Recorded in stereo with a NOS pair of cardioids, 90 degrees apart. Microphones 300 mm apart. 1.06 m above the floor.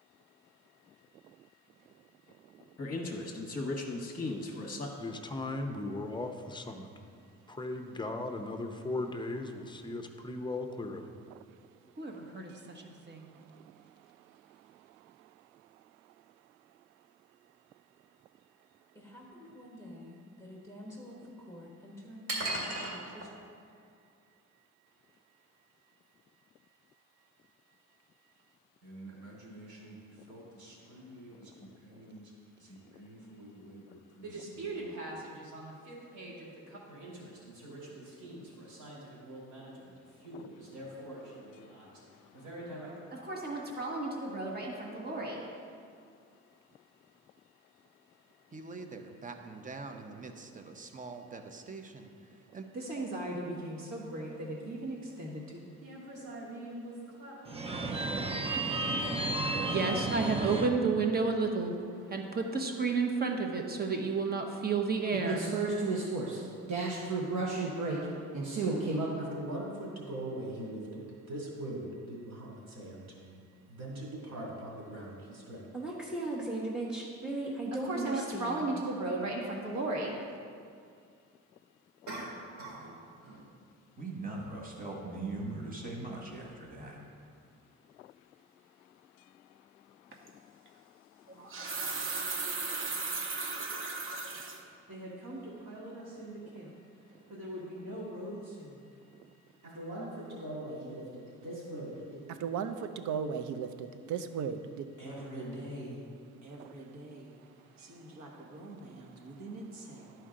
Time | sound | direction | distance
2.8 | a man speaking | 25° left | 1.1 m
5.0 | a man speaking | 15° left | 0.7 m
12.0 | a woman speaking | 35° right | 1.1 m
18.9 | a woman speaking | 10° left | 1.3 m
22.3 | dishes clattering | 60° right | 2.5 m
28.8 | a man speaking | 65° right | 3 m
34.2 | a woman speaking | 65° right | 2.5 m
36.9 | a man speaking | 70° right | 3 m
43.1 | a woman speaking | 30° right | 1.7 m
48.5 | a man speaking | 25° right | 0.7 m
52.7 | a woman speaking | 60° right | 1.7 m
55.8 | a woman speaking | 60° right | 2.5 m
57.5 | a phone ringing | 20° right | 0.7 m
59.7 | a woman speaking | 30° right | 0.9 m
65.1 | a man speaking | 65° right | 1.1 m
69.2 | a man speaking | 60° right | 2.5 m
75.7 | a woman speaking | 5° right | 1.0 m
77.7 | a woman speaking | 60° right | 1.6 m
82.1 | a cough | 65° right | 2.5 m
84.0 | a man speaking | 30° right | 1.7 m
90.1 | a running tap | 40° right | 0.9 m
94.9 | a woman speaking | 50° right | 1.7 m
99.6 | a man speaking | 60° right | 2.5 m
102.3 | a man speaking | 65° right | 0.6 m
105.0 | a woman speaking | 65° right | 3 m
106.4 | a woman speaking | 60° right | 1.5 m